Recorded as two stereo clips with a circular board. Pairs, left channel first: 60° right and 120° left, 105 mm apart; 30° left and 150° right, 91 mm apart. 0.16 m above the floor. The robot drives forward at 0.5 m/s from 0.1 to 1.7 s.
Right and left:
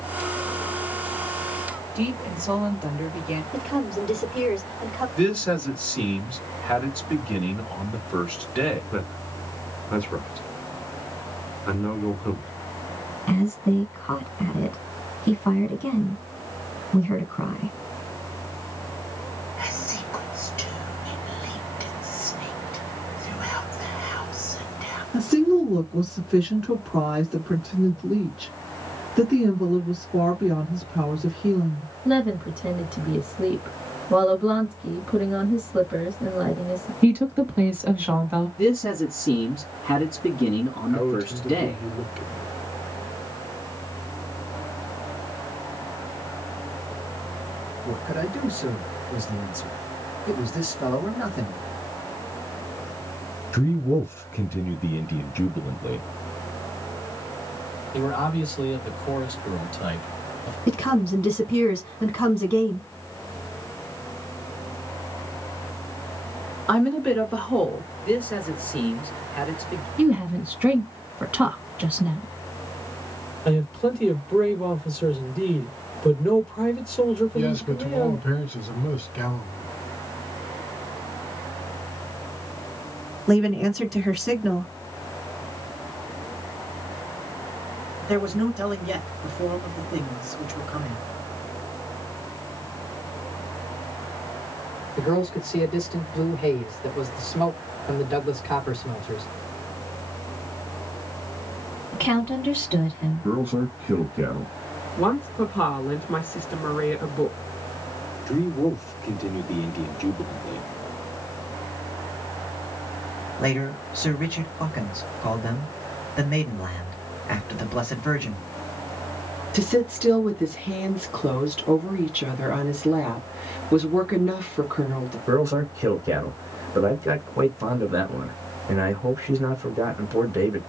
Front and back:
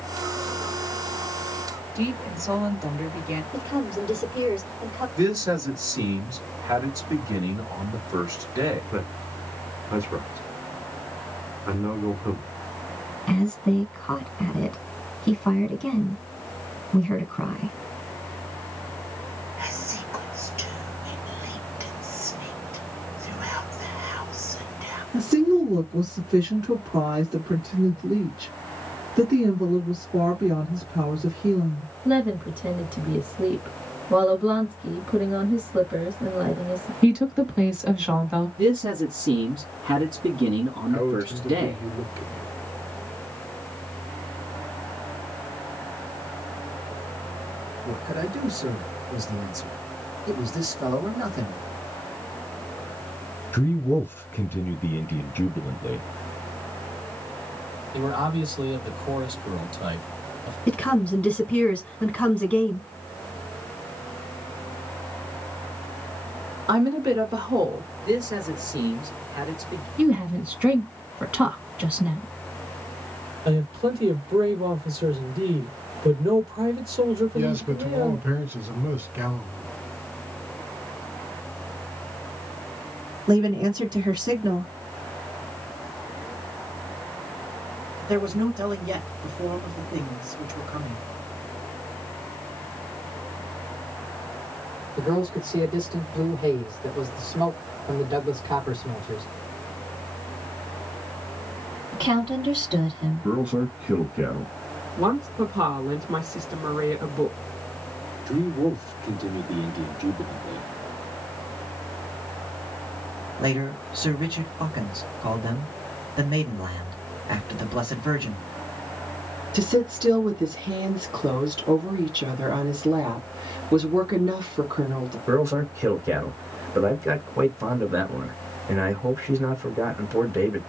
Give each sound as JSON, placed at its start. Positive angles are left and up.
{"t": 1.9, "sound": "a woman speaking", "azimuth_deg": -175, "distance_m": 1.9}
{"t": 3.5, "sound": "a woman speaking", "azimuth_deg": -150, "distance_m": 3.0}
{"t": 5.2, "sound": "a man speaking", "azimuth_deg": -135, "distance_m": 2.0}
{"t": 8.9, "sound": "a man speaking", "azimuth_deg": -125, "distance_m": 1.3}
{"t": 13.3, "sound": "a woman speaking", "azimuth_deg": -40, "distance_m": 1.4}
{"t": 19.6, "sound": "whispering", "azimuth_deg": -110, "distance_m": 2.0}
{"t": 25.1, "sound": "a woman speaking", "azimuth_deg": -160, "distance_m": 1.7}
{"t": 32.0, "sound": "a woman speaking", "azimuth_deg": 180, "distance_m": 1.4}
{"t": 37.0, "sound": "a woman speaking", "azimuth_deg": 150, "distance_m": 1.2}
{"t": 38.6, "sound": "a man speaking", "azimuth_deg": -120, "distance_m": 2.5}
{"t": 40.9, "sound": "a man speaking", "azimuth_deg": -155, "distance_m": 1.9}
{"t": 47.9, "sound": "a man speaking", "azimuth_deg": -175, "distance_m": 2.0}
{"t": 53.5, "sound": "a man speaking", "azimuth_deg": -15, "distance_m": 1.2}
{"t": 57.9, "sound": "a man speaking", "azimuth_deg": -135, "distance_m": 3.0}
{"t": 60.7, "sound": "a woman speaking", "azimuth_deg": -30, "distance_m": 1.1}
{"t": 66.7, "sound": "a woman speaking", "azimuth_deg": -135, "distance_m": 2.0}
{"t": 68.0, "sound": "a man speaking", "azimuth_deg": -130, "distance_m": 1.8}
{"t": 70.0, "sound": "a woman speaking", "azimuth_deg": 165, "distance_m": 1.2}
{"t": 73.5, "sound": "a man speaking", "azimuth_deg": -140, "distance_m": 3.0}
{"t": 77.3, "sound": "a man speaking", "azimuth_deg": -110, "distance_m": 1.5}
{"t": 83.3, "sound": "a woman speaking", "azimuth_deg": -150, "distance_m": 1.6}
{"t": 88.0, "sound": "a man speaking", "azimuth_deg": -160, "distance_m": 2.5}
{"t": 95.0, "sound": "a man speaking", "azimuth_deg": -150, "distance_m": 3.0}
{"t": 101.9, "sound": "a woman speaking", "azimuth_deg": -130, "distance_m": 3.0}
{"t": 103.2, "sound": "a man speaking", "azimuth_deg": 155, "distance_m": 1.2}
{"t": 105.0, "sound": "a woman speaking", "azimuth_deg": -125, "distance_m": 1.5}
{"t": 108.3, "sound": "a man speaking", "azimuth_deg": -120, "distance_m": 3.0}
{"t": 113.4, "sound": "a man speaking", "azimuth_deg": -130, "distance_m": 3.0}
{"t": 119.5, "sound": "a woman speaking", "azimuth_deg": -165, "distance_m": 2.5}
{"t": 125.3, "sound": "a man speaking", "azimuth_deg": 170, "distance_m": 1.5}